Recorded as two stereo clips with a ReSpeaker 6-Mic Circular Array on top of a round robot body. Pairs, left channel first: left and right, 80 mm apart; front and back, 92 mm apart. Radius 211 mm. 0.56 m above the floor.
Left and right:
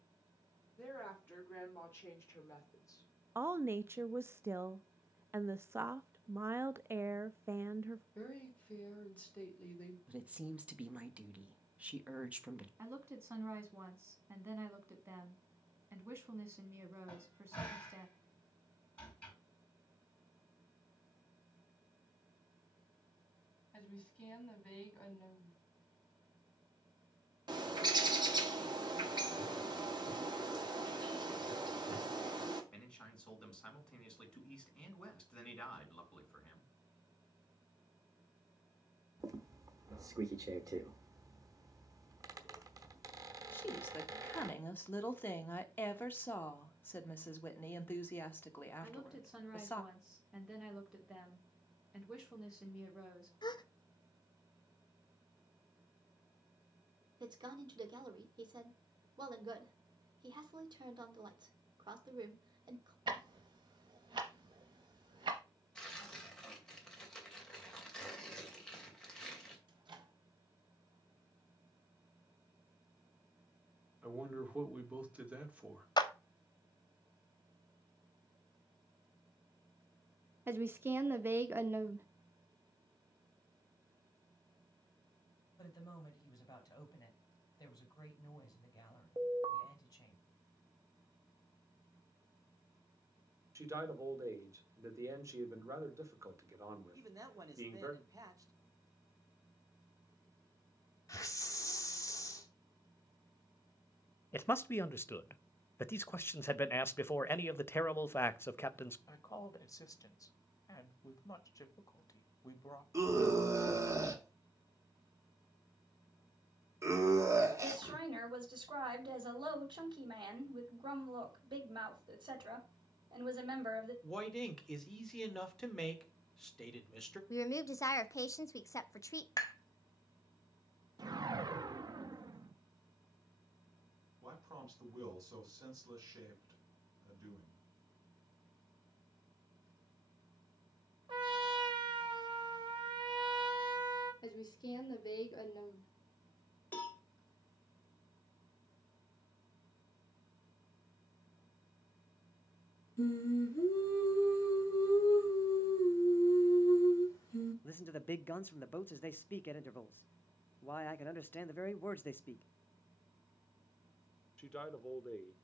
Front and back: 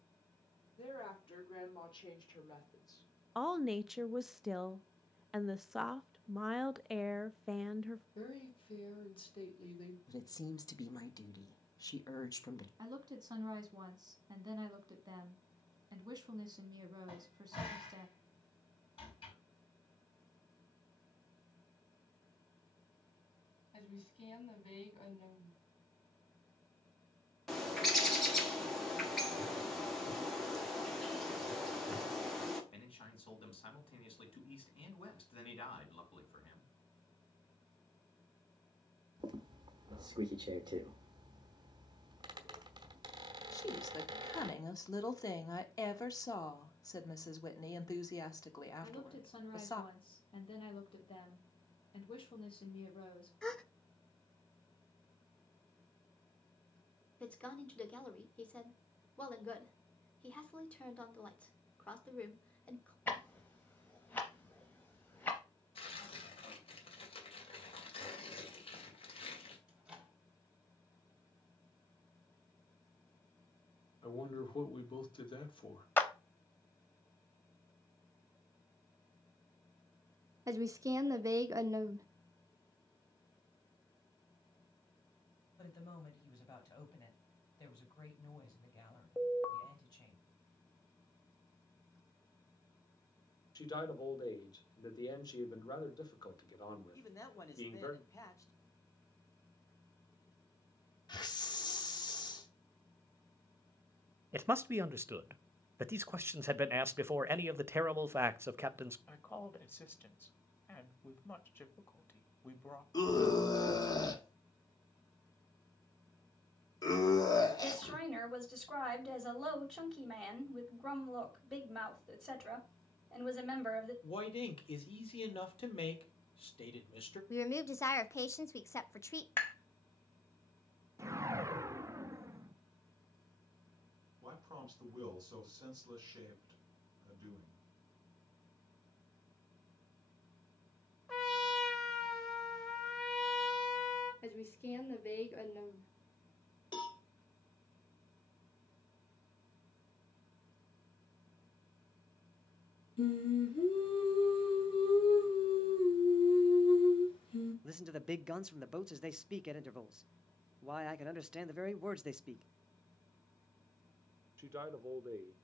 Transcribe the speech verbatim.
Thereafter Grandma changed her methods. All nature was still, and the soft, mild air fanned her. Very fair and stately they... But it seems to be my duty, she urged from the... I looked at sunrise once, and then I looked at them, and wishfulness in me arose for certain step. As we scan the vague unknown. Menenschein sold them simultaneously to East and West. Then he died, luckily for him. Squeaky chair, too. She's the cunningest little thing I ever saw, said Missus Whitney enthusiastically afterward. I looked at sunrise once, and then I looked at them, and wishfulness in me arose. It's gone into the gallery, he said. Well and good. He hastily turned on the lights, crossed the room, and... I wonder what we both did that for. As we scan the vague unknown. But at the moment he was about to open it, there was a great noise in the gallery, the antechamber. She died of old age, and at the end she had been rather difficult to get on with. Even that one is thin very... and patched. It must be understood that these questions had been asked before any of the terrible facts of Captain's... I called assistance, and with much difficulty we brought... Miss Schreiner was described as a low, chunky man with grum look, big mouth, et cetera, and was a member of the... White ink is easy enough to make, stated Mister We remove desire of patients we accept for treat... Why prompts the will so senseless shaped a doing? As we scan the vague unknown. Listen to the big guns from the boats as they speak at intervals. Why, I can understand the very words they speak. She died of old age.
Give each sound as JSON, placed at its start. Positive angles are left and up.
{"t": 0.8, "sound": "a woman speaking", "azimuth_deg": 20, "distance_m": 3.0}
{"t": 3.4, "sound": "a woman speaking", "azimuth_deg": -95, "distance_m": 0.6}
{"t": 8.2, "sound": "a woman speaking", "azimuth_deg": 20, "distance_m": 3.0}
{"t": 10.1, "sound": "a woman speaking", "azimuth_deg": -25, "distance_m": 1.4}
{"t": 12.8, "sound": "a woman speaking", "azimuth_deg": -145, "distance_m": 2.0}
{"t": 17.1, "sound": "a cupboard door", "azimuth_deg": 15, "distance_m": 4.5}
{"t": 23.7, "sound": "a woman speaking", "azimuth_deg": 15, "distance_m": 4.5}
{"t": 27.5, "sound": "a bird", "azimuth_deg": -85, "distance_m": 2.5}
{"t": 32.7, "sound": "a man speaking", "azimuth_deg": 10, "distance_m": 4.0}
{"t": 39.2, "sound": "a squeak", "azimuth_deg": -135, "distance_m": 1.0}
{"t": 43.5, "sound": "a woman speaking", "azimuth_deg": 35, "distance_m": 1.7}
{"t": 48.8, "sound": "a woman speaking", "azimuth_deg": -5, "distance_m": 2.5}
{"t": 53.4, "sound": "a gasp", "azimuth_deg": 85, "distance_m": 1.0}
{"t": 57.2, "sound": "a woman speaking", "azimuth_deg": -75, "distance_m": 2.5}
{"t": 63.1, "sound": "ticking", "azimuth_deg": -70, "distance_m": 0.6}
{"t": 65.8, "sound": "tearing paper", "azimuth_deg": 10, "distance_m": 2.5}
{"t": 69.7, "sound": "a microwave", "azimuth_deg": -100, "distance_m": 3.5}
{"t": 74.0, "sound": "a man speaking", "azimuth_deg": -20, "distance_m": 2.0}
{"t": 76.0, "sound": "a clap", "azimuth_deg": 70, "distance_m": 1.3}
{"t": 80.5, "sound": "a woman speaking", "azimuth_deg": -140, "distance_m": 0.8}
{"t": 85.6, "sound": "a woman speaking", "azimuth_deg": 50, "distance_m": 3.5}
{"t": 89.2, "sound": "an alarm", "azimuth_deg": -80, "distance_m": 1.5}
{"t": 93.5, "sound": "a man speaking", "azimuth_deg": -40, "distance_m": 2.0}
{"t": 96.9, "sound": "a man speaking", "azimuth_deg": -55, "distance_m": 2.0}
{"t": 101.1, "sound": "a hiss", "azimuth_deg": 40, "distance_m": 1.5}
{"t": 104.3, "sound": "a man speaking", "azimuth_deg": 130, "distance_m": 0.8}
{"t": 109.1, "sound": "a woman speaking", "azimuth_deg": 60, "distance_m": 1.7}
{"t": 112.9, "sound": "a scream", "azimuth_deg": -45, "distance_m": 2.5}
{"t": 117.6, "sound": "a woman speaking", "azimuth_deg": -95, "distance_m": 4.0}
{"t": 124.0, "sound": "a man speaking", "azimuth_deg": 5, "distance_m": 2.0}
{"t": 127.3, "sound": "a woman speaking", "azimuth_deg": 50, "distance_m": 0.8}
{"t": 129.4, "sound": "tapping", "azimuth_deg": 65, "distance_m": 1.6}
{"t": 131.0, "sound": "a whoosh", "azimuth_deg": -120, "distance_m": 0.5}
{"t": 134.2, "sound": "a man speaking", "azimuth_deg": -130, "distance_m": 3.0}
{"t": 141.1, "sound": "a trumpet", "azimuth_deg": -85, "distance_m": 1.6}
{"t": 144.2, "sound": "a woman speaking", "azimuth_deg": 65, "distance_m": 3.0}
{"t": 146.7, "sound": "a cowbell", "azimuth_deg": 25, "distance_m": 2.5}
{"t": 153.0, "sound": "singing", "azimuth_deg": 35, "distance_m": 2.0}
{"t": 157.6, "sound": "a man speaking", "azimuth_deg": 110, "distance_m": 0.7}
{"t": 164.4, "sound": "a man speaking", "azimuth_deg": 155, "distance_m": 0.8}